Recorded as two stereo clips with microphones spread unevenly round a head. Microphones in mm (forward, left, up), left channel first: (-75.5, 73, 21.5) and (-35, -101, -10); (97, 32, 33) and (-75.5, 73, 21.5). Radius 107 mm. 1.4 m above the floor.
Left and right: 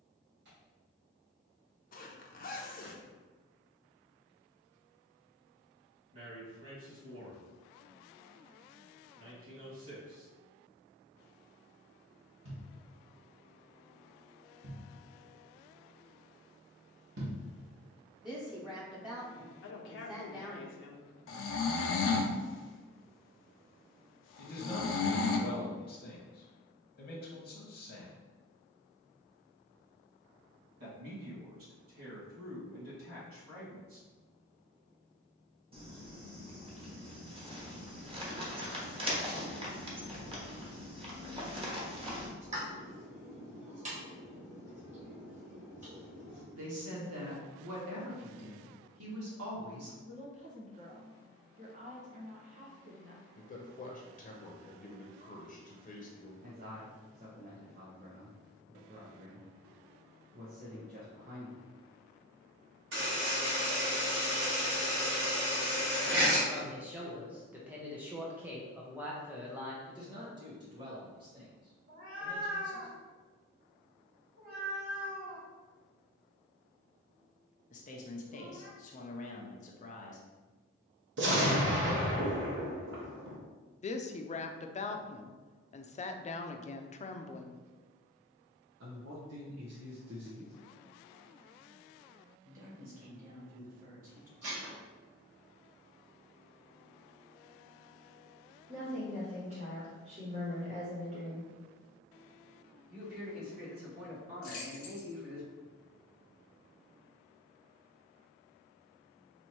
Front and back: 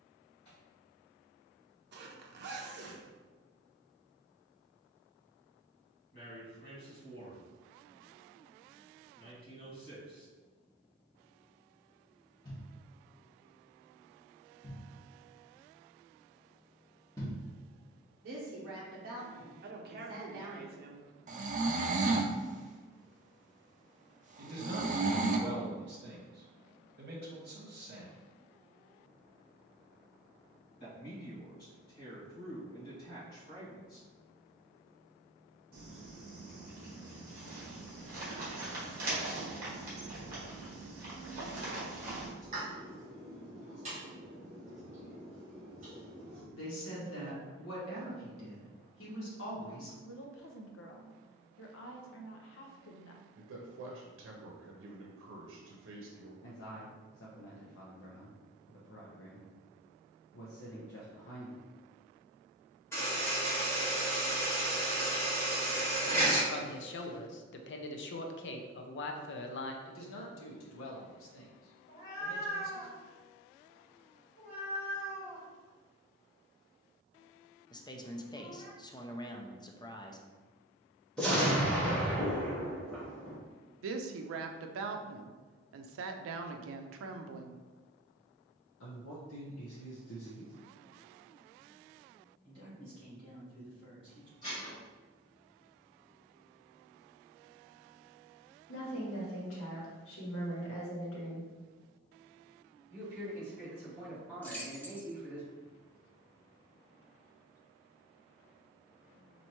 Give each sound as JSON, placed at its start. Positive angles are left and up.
{"t": 0.4, "sound": "tearing paper", "azimuth_deg": -65, "distance_m": 1.4}
{"t": 1.9, "sound": "a zipper", "azimuth_deg": 140, "distance_m": 0.6}
{"t": 6.1, "sound": "a man speaking", "azimuth_deg": -65, "distance_m": 1.8}
{"t": 12.4, "sound": "a thud", "azimuth_deg": -80, "distance_m": 1.2}
{"t": 18.2, "sound": "a woman speaking", "azimuth_deg": -160, "distance_m": 0.7}
{"t": 19.6, "sound": "a woman speaking", "azimuth_deg": 125, "distance_m": 0.6}
{"t": 21.3, "sound": "snoring", "azimuth_deg": 115, "distance_m": 0.5}
{"t": 24.4, "sound": "a man speaking", "azimuth_deg": 140, "distance_m": 0.9}
{"t": 30.8, "sound": "a man speaking", "azimuth_deg": -65, "distance_m": 1.9}
{"t": 35.7, "sound": "crumpling", "azimuth_deg": -140, "distance_m": 1.1}
{"t": 42.4, "sound": "a pop", "azimuth_deg": -130, "distance_m": 1.6}
{"t": 46.5, "sound": "a woman speaking", "azimuth_deg": -50, "distance_m": 1.2}
{"t": 50.0, "sound": "a woman speaking", "azimuth_deg": -25, "distance_m": 0.7}
{"t": 53.4, "sound": "a man speaking", "azimuth_deg": 150, "distance_m": 0.7}
{"t": 56.4, "sound": "a man speaking", "azimuth_deg": -35, "distance_m": 0.7}
{"t": 62.9, "sound": "a buzzer", "azimuth_deg": -90, "distance_m": 1.9}
{"t": 66.5, "sound": "a man speaking", "azimuth_deg": 10, "distance_m": 0.5}
{"t": 69.8, "sound": "a man speaking", "azimuth_deg": -5, "distance_m": 0.8}
{"t": 71.9, "sound": "a cat meowing", "azimuth_deg": -35, "distance_m": 1.0}
{"t": 77.7, "sound": "a man speaking", "azimuth_deg": 50, "distance_m": 0.5}
{"t": 81.2, "sound": "an explosion", "azimuth_deg": -100, "distance_m": 0.9}
{"t": 83.8, "sound": "a woman speaking", "azimuth_deg": 160, "distance_m": 0.5}
{"t": 88.8, "sound": "a man speaking", "azimuth_deg": -45, "distance_m": 0.8}
{"t": 92.4, "sound": "a man speaking", "azimuth_deg": -125, "distance_m": 2.0}
{"t": 94.4, "sound": "dishes clattering", "azimuth_deg": -70, "distance_m": 1.5}
{"t": 98.7, "sound": "a woman speaking", "azimuth_deg": -10, "distance_m": 1.2}
{"t": 102.9, "sound": "a man speaking", "azimuth_deg": -110, "distance_m": 1.9}
{"t": 104.4, "sound": "keys jangling", "azimuth_deg": 65, "distance_m": 1.0}